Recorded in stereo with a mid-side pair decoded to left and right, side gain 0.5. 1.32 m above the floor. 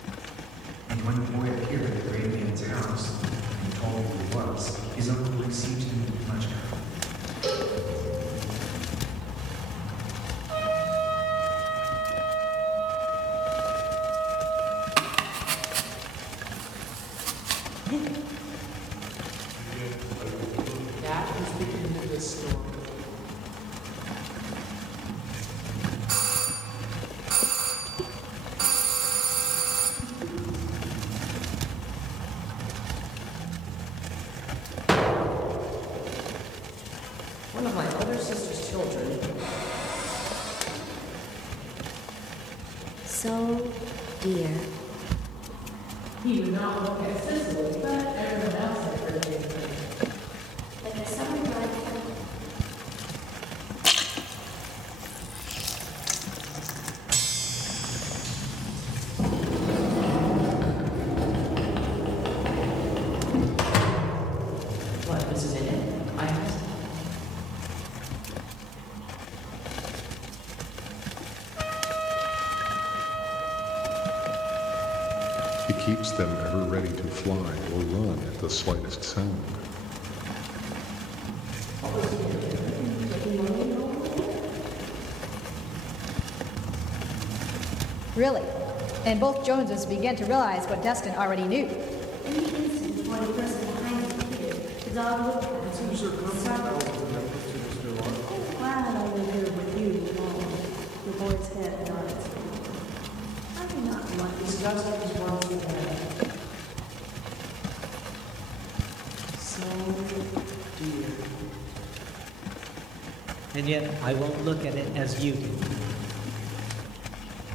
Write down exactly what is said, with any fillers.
And when the boy appeared at the great man's house and told who he was, his uncle received him with much honor. That is the end of this story. One of my other sister's children. So, dear. He would not look at Cicely, but everyone else had heard him. Like a summer ride. What, this is in it? I asked. He keeps them ever ready to fly or run at the slightest sound. Really? And both Joneses began to realize what Destin already knew. In the instant before the person behind him appeared, the dog looked at him. It seems you're comfortable with I'm glad I live here with you alone. The boy's head nods. I do not want this Justin is one too bad. So dear. And yet I won't look at it as you do.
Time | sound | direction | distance
0.9 | a man speaking | 40° right | 3.5 m
7.4 | a cowbell | 30° right | 2.5 m
10.5 | a trumpet | 65° right | 3 m
15.0 | chopping | 65° right | 0.5 m
17.9 | breathing | 25° left | 1.4 m
19.6 | a man speaking | 35° right | 3.5 m
21.0 | a woman speaking | 30° right | 2 m
26.1 | a doorbell | 60° right | 1.1 m
30.0 | laughter | 20° right | 3 m
34.9 | an explosion | straight ahead | 0.7 m
37.5 | a man speaking | 50° left | 1.8 m
39.4 | a cupboard door | 35° left | 2.5 m
43.1 | a woman speaking | 15° left | 0.6 m
46.2 | a woman speaking | 65° left | 2.5 m
50.8 | a woman speaking | 30° left | 3.5 m
53.8 | a splash | 25° left | 0.6 m
57.1 | a chime | 35° right | 2.5 m
59.2 | a sliding door | 20° left | 1.8 m
63.6 | a door slam | 65° left | 1.5 m
65.0 | a woman speaking | 25° left | 3.5 m
71.6 | a trumpet | 5° left | 0.6 m
75.7 | a man speaking | 40° left | 0.6 m
81.8 | a woman speaking | 35° right | 2 m
88.2 | a woman speaking | 30° left | 0.7 m
92.3 | a woman speaking | 20° left | 3 m
95.6 | a man speaking | 30° right | 2.0 m
98.3 | a woman speaking | 50° right | 1.9 m
104.4 | a woman speaking | 65° left | 3 m
109.4 | a woman speaking | 50° left | 1.4 m
113.5 | a man speaking | 45° right | 0.7 m